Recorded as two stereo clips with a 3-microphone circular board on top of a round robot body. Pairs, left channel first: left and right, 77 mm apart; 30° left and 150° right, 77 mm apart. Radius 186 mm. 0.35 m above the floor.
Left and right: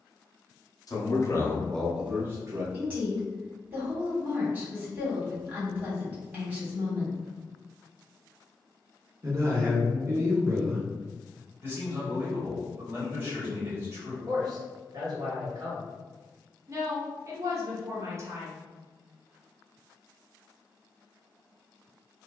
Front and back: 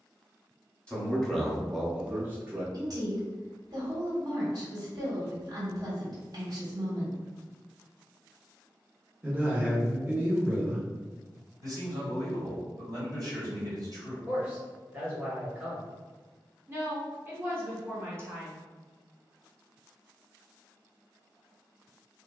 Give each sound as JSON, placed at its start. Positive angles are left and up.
{"t": 0.9, "sound": "a man speaking", "azimuth_deg": 105, "distance_m": 1.1}
{"t": 2.7, "sound": "a woman speaking", "azimuth_deg": -155, "distance_m": 1.8}
{"t": 9.2, "sound": "a man speaking", "azimuth_deg": -95, "distance_m": 1.0}
{"t": 11.6, "sound": "a man speaking", "azimuth_deg": -155, "distance_m": 1.8}
{"t": 14.3, "sound": "a man speaking", "azimuth_deg": -85, "distance_m": 1.7}
{"t": 16.7, "sound": "a woman speaking", "azimuth_deg": -110, "distance_m": 1.1}